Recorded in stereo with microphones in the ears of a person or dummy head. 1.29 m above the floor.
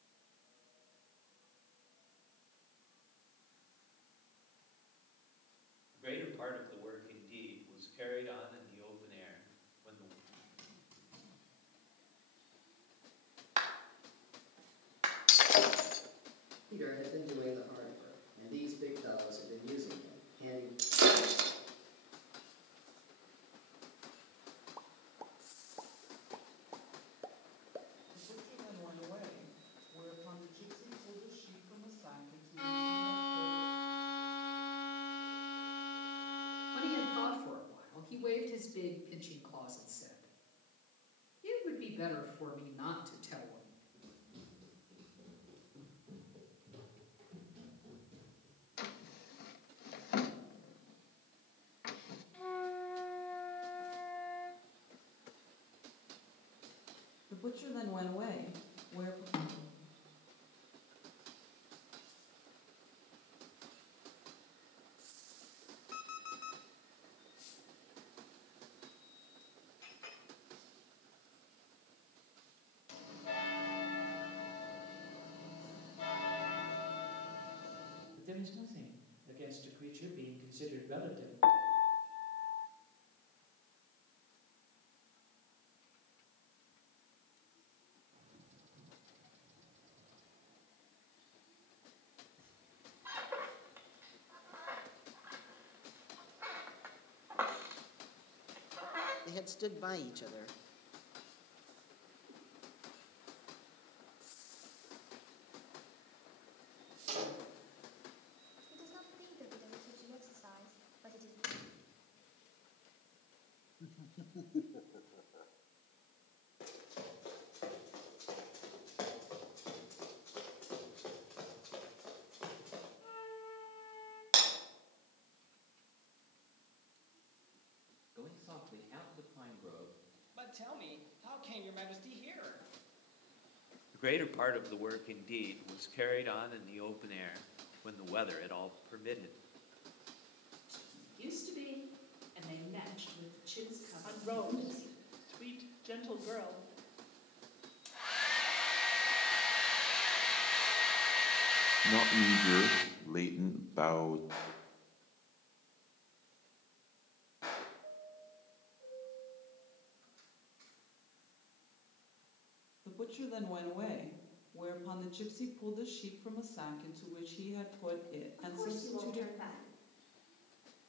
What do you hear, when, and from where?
5.9 s a man speaking: 5° right (ahead or behind), 5 m
10.2 s a zipper: 10° right (ahead or behind), 5.5 m
13.6 s a clap: 45° right (ahead or behind), 1.6 m
15.3 s breaking glass: 50° left (ahead or behind), 0.9 m
16.7 s a man speaking: 75° right (ahead or behind), 4 m
20.8 s breaking glass: 70° right (ahead or behind), 1.6 m
24.8 s a pop: 10° right (ahead or behind), 0.5 m
28.1 s a woman speaking: 20° right (ahead or behind), 6 m
32.6 s a violin: 65° left (ahead or behind), 1.2 m
36.7 s a woman speaking: 35° left (ahead or behind), 3.5 m
43.7 s running footsteps: 30° right (ahead or behind), 6 m; by 48.5 s 35° right (ahead or behind), 8.5 m
48.8 s a drawer: 55° left (ahead or behind), 0.8 m
52.3 s a flute: 10° left (ahead or behind), 0.6 m
57.3 s a woman speaking: 15° left (ahead or behind), 1.6 m
59.3 s a snare drum: 30° left (ahead or behind), 1.4 m
65.9 s an alarm clock: 55° left (ahead or behind), 1.4 m
69.8 s a clink: 15° left (ahead or behind), 4 m
72.9 s a bell: 35° left (ahead or behind), 6 m
78.2 s a man speaking: 50° right (ahead or behind), 3.5 m
81.4 s a piano: 60° left (ahead or behind), 0.6 m
88.1 s a bird: 40° right (ahead or behind), 0.7 m
92.4 s a squeak: 15° right (ahead or behind), 1.7 m
99.2 s a man speaking: 25° left (ahead or behind), 0.8 m
102.2 s a cat meowing: 80° right, 4.5 m
107.1 s a door slam: 40° right (ahead or behind), 2.5 m
108.7 s a woman speaking: 20° right (ahead or behind), 2 m
111.4 s snoring: 75° left (ahead or behind), 3 m
113.8 s laughter: 35° left (ahead or behind), 0.5 m
116.6 s running footsteps: 45° left (ahead or behind), 3.5 m; by 122.9 s 10° right (ahead or behind), 4.5 m
123.0 s a flute: 25° left (ahead or behind), 1.1 m
124.3 s breaking glass: 60° right (ahead or behind), 1.9 m
128.2 s a man speaking: 10° right (ahead or behind), 1.9 m
130.3 s a man speaking: 35° right (ahead or behind), 2 m
133.9 s a man speaking: 45° left (ahead or behind), 0.8 m
140.7 s a woman speaking: 40° right (ahead or behind), 3.5 m
144.0 s a woman speaking: 10° left (ahead or behind), 3.5 m
147.8 s a hair dryer: centre (ahead or behind), 1.0 m
151.8 s a man speaking: 15° left (ahead or behind), 0.7 m
154.3 s a gunshot: 15° left (ahead or behind), 3.5 m
157.8 s a chime: 60° right (ahead or behind), 5.5 m
162.8 s a woman speaking: 30° left (ahead or behind), 1.9 m
168.4 s a woman speaking: 45° left (ahead or behind), 6 m